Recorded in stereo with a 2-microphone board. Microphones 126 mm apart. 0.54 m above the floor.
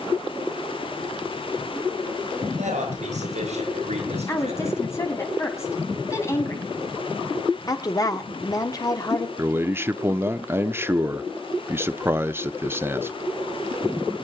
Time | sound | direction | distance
2.6 | a man speaking | 75° right (ahead or behind) | 7 m
4.3 | a woman speaking | 25° left (ahead or behind) | 3.5 m
7.7 | a woman speaking | 30° left (ahead or behind) | 1.4 m
9.4 | a man speaking | 20° right (ahead or behind) | 0.7 m